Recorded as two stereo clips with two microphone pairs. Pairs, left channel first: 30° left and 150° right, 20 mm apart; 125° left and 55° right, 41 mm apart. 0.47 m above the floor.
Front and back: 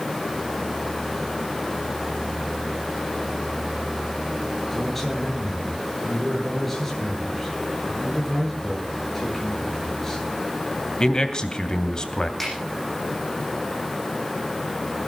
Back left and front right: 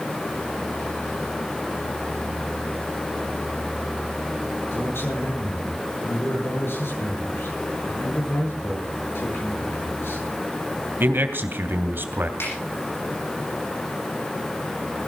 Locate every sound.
4.7 s a man speaking: 110° left, 9.5 m
11.0 s a man speaking: 25° right, 2.5 m
12.4 s a snare drum: 110° left, 9.5 m